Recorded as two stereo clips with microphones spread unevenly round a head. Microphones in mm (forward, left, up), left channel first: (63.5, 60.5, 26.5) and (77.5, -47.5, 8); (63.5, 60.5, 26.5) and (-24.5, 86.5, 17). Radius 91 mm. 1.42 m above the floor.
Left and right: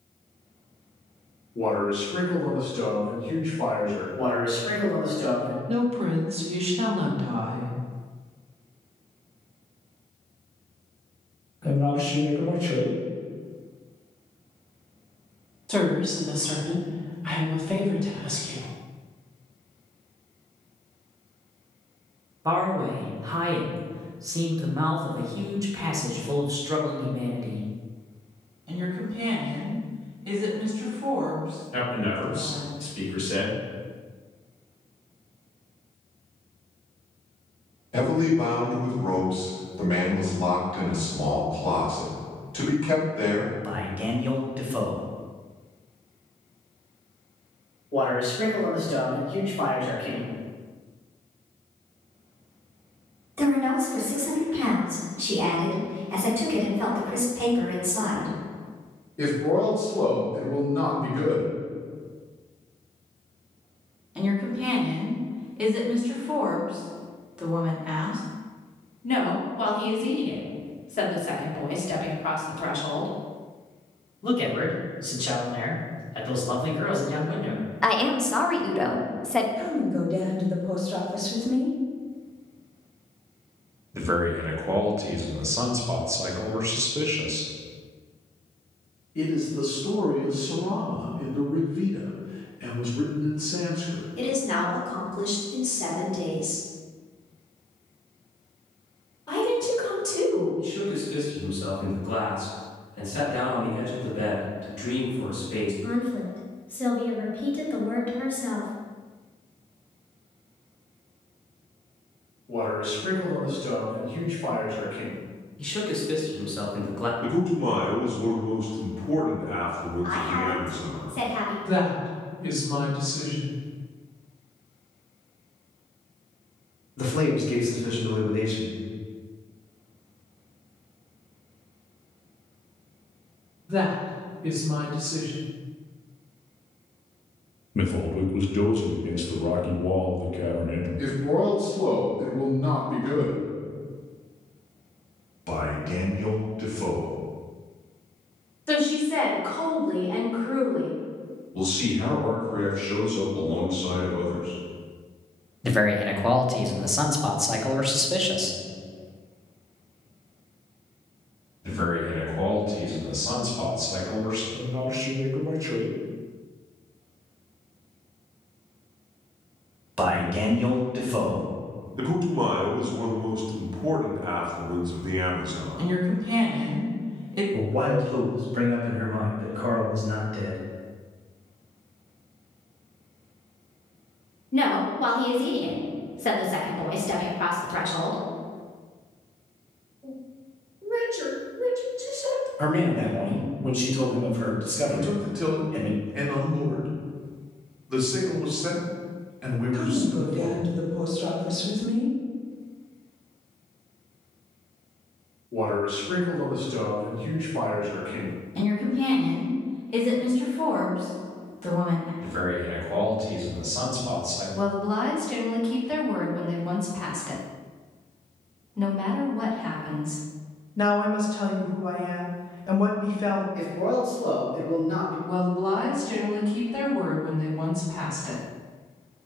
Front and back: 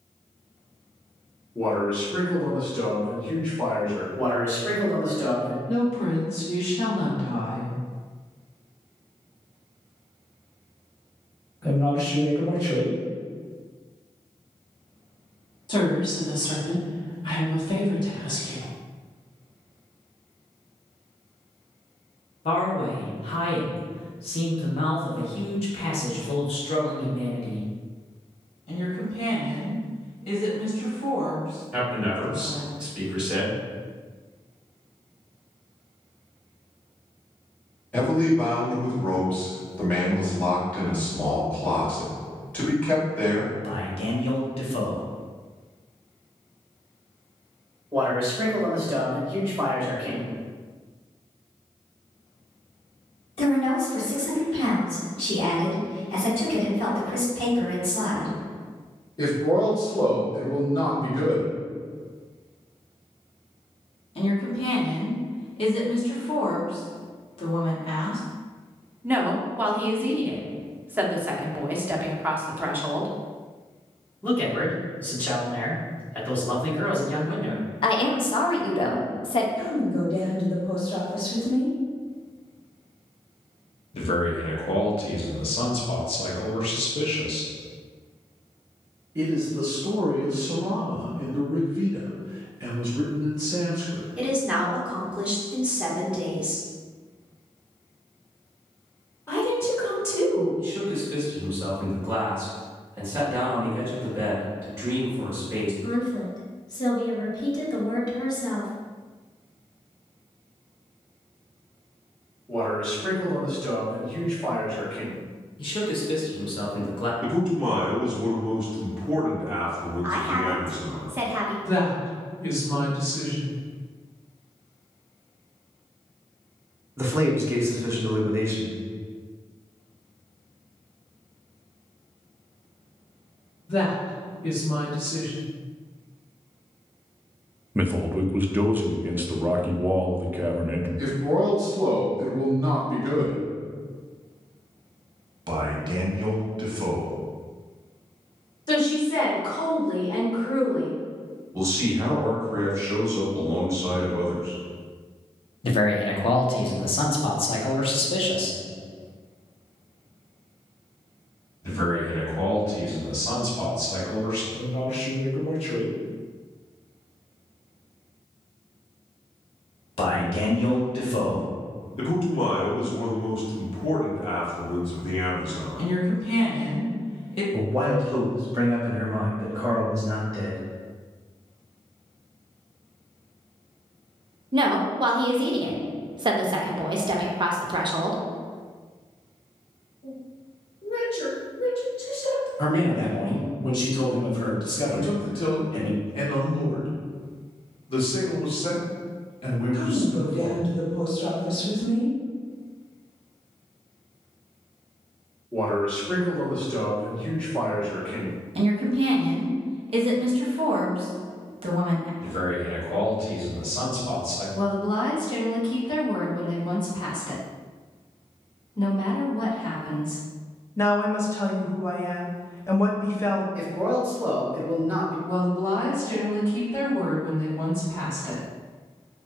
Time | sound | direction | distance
1.6 | a man speaking | 60° left | 1.0 m
4.2 | a man speaking | 45° left | 1.8 m
5.7 | a woman speaking | 55° right | 0.5 m
11.6 | a man speaking | 45° left | 1.9 m
15.7 | a woman speaking | 15° left | 1.2 m
22.4 | a man speaking | 20° right | 0.7 m
28.7 | a woman speaking | 30° right | 1.0 m
31.7 | a man speaking | 85° left | 1.5 m
37.9 | a man speaking | 60° left | 1.7 m
43.6 | a man speaking | 5° right | 0.7 m
47.9 | a man speaking | 100° left | 1.2 m
53.4 | a woman speaking | 10° right | 1.2 m
59.2 | a man speaking | 30° left | 1.3 m
64.2 | a woman speaking | straight ahead | 1.0 m
69.0 | a woman speaking | 95° left | 0.7 m
74.2 | a man speaking | 55° left | 1.5 m
77.8 | a woman speaking | 15° left | 0.5 m
79.6 | a woman speaking | 10° left | 1.1 m
83.9 | a man speaking | 15° right | 0.6 m
89.2 | a man speaking | 120° left | 1.0 m
94.2 | a woman speaking | 90° left | 1.0 m
99.3 | a woman speaking | 45° left | 1.8 m
100.6 | a man speaking | 105° left | 1.3 m
105.8 | a woman speaking | 25° left | 0.9 m
112.5 | a man speaking | 65° left | 1.7 m
115.6 | a man speaking | 15° left | 0.7 m
117.2 | a man speaking | 85° left | 1.1 m
120.0 | a woman speaking | 100° left | 0.6 m
121.7 | a woman speaking | 45° left | 1.6 m
127.0 | a man speaking | 105° left | 0.8 m
133.7 | a woman speaking | 10° right | 0.8 m
137.8 | a man speaking | 100° left | 0.5 m
141.0 | a man speaking | 110° left | 1.1 m
145.5 | a man speaking | 125° left | 0.9 m
148.7 | a woman speaking | 25° left | 1.4 m
151.5 | a man speaking | 105° left | 1.1 m
155.6 | a man speaking | straight ahead | 0.6 m
161.6 | a man speaking | 35° left | 1.8 m
164.5 | a man speaking | 20° right | 0.6 m
170.0 | a man speaking | 10° right | 1.4 m
172.0 | a man speaking | 40° right | 0.6 m
175.8 | a woman speaking | 35° right | 0.8 m
177.5 | a man speaking | 125° right | 0.6 m
184.5 | a woman speaking | 125° left | 0.6 m
190.0 | a woman speaking | 15° right | 0.9 m
192.6 | a man speaking | 25° left | 1.3 m
194.9 | a man speaking | straight ahead | 1.2 m
199.7 | a woman speaking | 10° left | 1.1 m
205.5 | a man speaking | 60° left | 1.4 m
208.6 | a woman speaking | 150° left | 0.6 m
212.2 | a man speaking | 25° right | 1.2 m
214.5 | a woman speaking | 15° left | 0.9 m
220.8 | a woman speaking | 45° left | 0.7 m
223.5 | a man speaking | 95° left | 1.1 m
225.2 | a woman speaking | 45° left | 2.0 m